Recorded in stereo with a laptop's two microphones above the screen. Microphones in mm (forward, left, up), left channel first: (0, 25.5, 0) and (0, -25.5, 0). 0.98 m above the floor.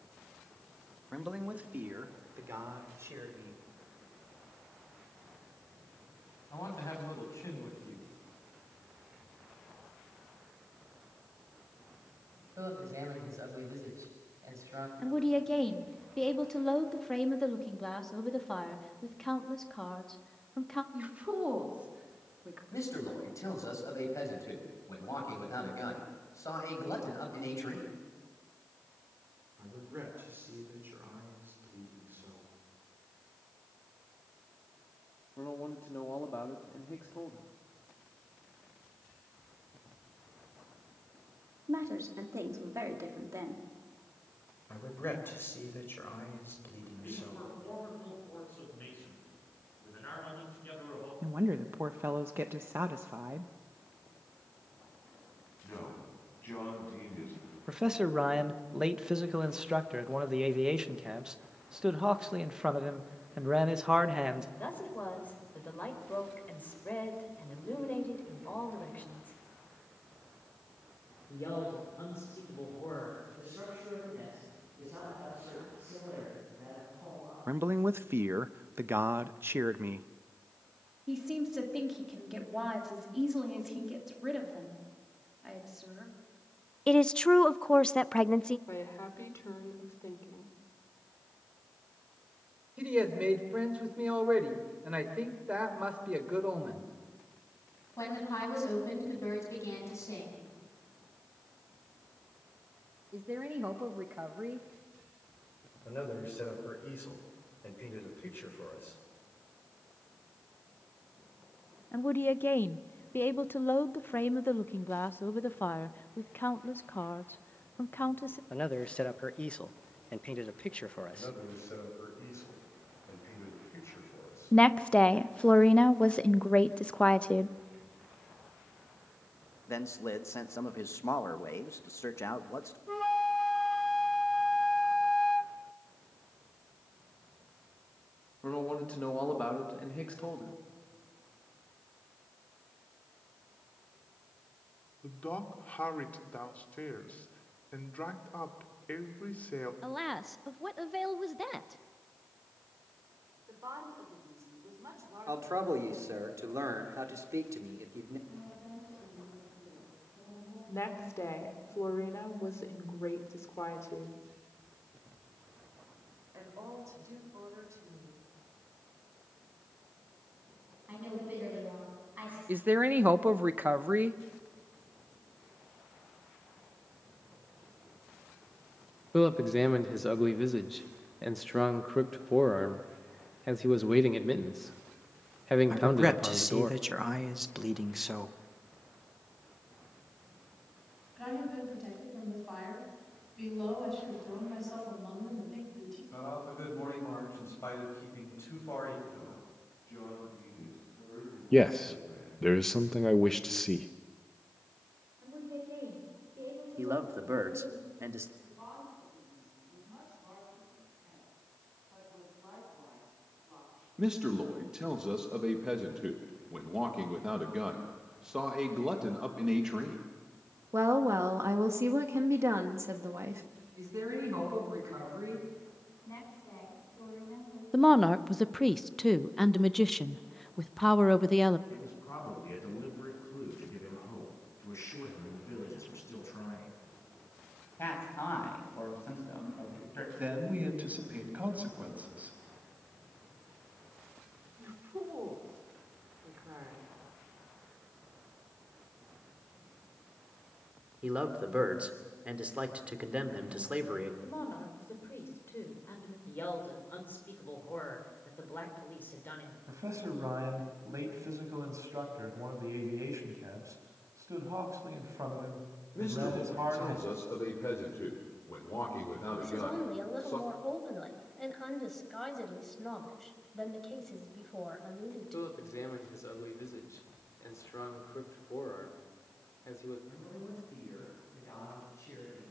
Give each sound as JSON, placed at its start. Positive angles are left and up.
{"t": 1.1, "sound": "a man speaking", "side_deg": 5, "distance_m": 1.0}
{"t": 6.5, "sound": "a man speaking", "side_deg": 80, "distance_m": 5.5}
{"t": 12.6, "sound": "a man speaking", "side_deg": -75, "distance_m": 7.5}
{"t": 15.0, "sound": "a woman speaking", "side_deg": 10, "distance_m": 1.5}
{"t": 20.9, "sound": "a woman speaking", "side_deg": -25, "distance_m": 1.9}
{"t": 22.7, "sound": "a man speaking", "side_deg": 85, "distance_m": 6.0}
{"t": 29.6, "sound": "a man speaking", "side_deg": -45, "distance_m": 3.5}
{"t": 35.4, "sound": "a man speaking", "side_deg": 45, "distance_m": 1.4}
{"t": 41.7, "sound": "a woman speaking", "side_deg": -70, "distance_m": 2.5}
{"t": 44.7, "sound": "a man speaking", "side_deg": 45, "distance_m": 3.5}
{"t": 47.0, "sound": "a man speaking", "side_deg": 40, "distance_m": 9.5}
{"t": 51.2, "sound": "a woman speaking", "side_deg": -45, "distance_m": 0.7}
{"t": 55.6, "sound": "a man speaking", "side_deg": 40, "distance_m": 6.5}
{"t": 57.7, "sound": "a man speaking", "side_deg": -15, "distance_m": 1.0}
{"t": 64.6, "sound": "a woman speaking", "side_deg": 35, "distance_m": 5.0}
{"t": 71.3, "sound": "a man speaking", "side_deg": 60, "distance_m": 4.0}
{"t": 73.4, "sound": "a man speaking", "side_deg": -25, "distance_m": 9.0}
{"t": 77.5, "sound": "a man speaking", "side_deg": -50, "distance_m": 0.6}
{"t": 81.1, "sound": "a woman speaking", "side_deg": -5, "distance_m": 2.5}
{"t": 86.9, "sound": "a woman speaking", "side_deg": 15, "distance_m": 0.5}
{"t": 88.7, "sound": "a woman speaking", "side_deg": 60, "distance_m": 2.5}
{"t": 92.8, "sound": "a man speaking", "side_deg": -25, "distance_m": 3.5}
{"t": 98.0, "sound": "a woman speaking", "side_deg": 70, "distance_m": 7.5}
{"t": 103.1, "sound": "a woman speaking", "side_deg": -35, "distance_m": 1.0}
{"t": 105.8, "sound": "a man speaking", "side_deg": 40, "distance_m": 4.5}
{"t": 111.9, "sound": "a woman speaking", "side_deg": 40, "distance_m": 0.6}
{"t": 118.5, "sound": "a man speaking", "side_deg": 20, "distance_m": 0.7}
{"t": 121.1, "sound": "a man speaking", "side_deg": 65, "distance_m": 4.5}
{"t": 124.5, "sound": "a woman speaking", "side_deg": 20, "distance_m": 0.5}
{"t": 129.7, "sound": "a man speaking", "side_deg": 60, "distance_m": 1.1}
{"t": 132.9, "sound": "a flute", "side_deg": 5, "distance_m": 0.8}
{"t": 138.4, "sound": "a man speaking", "side_deg": 25, "distance_m": 1.6}
{"t": 145.0, "sound": "a man speaking", "side_deg": 30, "distance_m": 2.0}
{"t": 149.8, "sound": "a woman speaking", "side_deg": 0, "distance_m": 0.6}
{"t": 153.5, "sound": "a woman speaking", "side_deg": -75, "distance_m": 4.0}
{"t": 155.3, "sound": "a man speaking", "side_deg": -70, "distance_m": 2.0}
{"t": 158.3, "sound": "a woman speaking", "side_deg": 25, "distance_m": 9.5}
{"t": 160.7, "sound": "a woman speaking", "side_deg": 65, "distance_m": 3.0}
{"t": 166.3, "sound": "a woman speaking", "side_deg": -80, "distance_m": 5.0}
{"t": 170.9, "sound": "a woman speaking", "side_deg": -35, "distance_m": 7.5}
{"t": 172.5, "sound": "a woman speaking", "side_deg": -35, "distance_m": 0.7}
{"t": 179.1, "sound": "a man speaking", "side_deg": 0, "distance_m": 0.7}
{"t": 185.7, "sound": "a man speaking", "side_deg": -5, "distance_m": 0.9}
{"t": 191.2, "sound": "a woman speaking", "side_deg": 5, "distance_m": 8.0}
{"t": 196.1, "sound": "a man speaking", "side_deg": 55, "distance_m": 6.0}
{"t": 199.1, "sound": "a man speaking", "side_deg": 55, "distance_m": 8.5}
{"t": 201.5, "sound": "a man speaking", "side_deg": 10, "distance_m": 0.5}
{"t": 205.2, "sound": "a woman speaking", "side_deg": -65, "distance_m": 3.5}
{"t": 206.8, "sound": "a man speaking", "side_deg": -60, "distance_m": 1.9}
{"t": 208.4, "sound": "a woman speaking", "side_deg": -5, "distance_m": 10.0}
{"t": 214.0, "sound": "a man speaking", "side_deg": -15, "distance_m": 1.3}
{"t": 220.7, "sound": "a woman speaking", "side_deg": -60, "distance_m": 1.4}
{"t": 223.8, "sound": "a woman speaking", "side_deg": -85, "distance_m": 9.5}
{"t": 226.0, "sound": "a woman speaking", "side_deg": 70, "distance_m": 9.5}
{"t": 227.7, "sound": "a woman speaking", "side_deg": 5, "distance_m": 0.7}
{"t": 231.7, "sound": "a man speaking", "side_deg": 65, "distance_m": 8.0}
{"t": 237.8, "sound": "a man speaking", "side_deg": 50, "distance_m": 5.5}
{"t": 240.2, "sound": "a man speaking", "side_deg": -30, "distance_m": 4.5}
{"t": 244.6, "sound": "a woman speaking", "side_deg": -50, "distance_m": 3.5}
{"t": 251.0, "sound": "a man speaking", "side_deg": -25, "distance_m": 3.0}
{"t": 254.2, "sound": "a woman speaking", "side_deg": 50, "distance_m": 3.5}
{"t": 256.3, "sound": "a man speaking", "side_deg": 40, "distance_m": 3.5}
{"t": 259.7, "sound": "a man speaking", "side_deg": -80, "distance_m": 5.5}
{"t": 265.9, "sound": "a man speaking", "side_deg": 60, "distance_m": 3.5}
{"t": 269.4, "sound": "a woman speaking", "side_deg": 5, "distance_m": 5.5}
{"t": 275.3, "sound": "a man speaking", "side_deg": 75, "distance_m": 3.0}
{"t": 280.1, "sound": "a man speaking", "side_deg": 50, "distance_m": 9.0}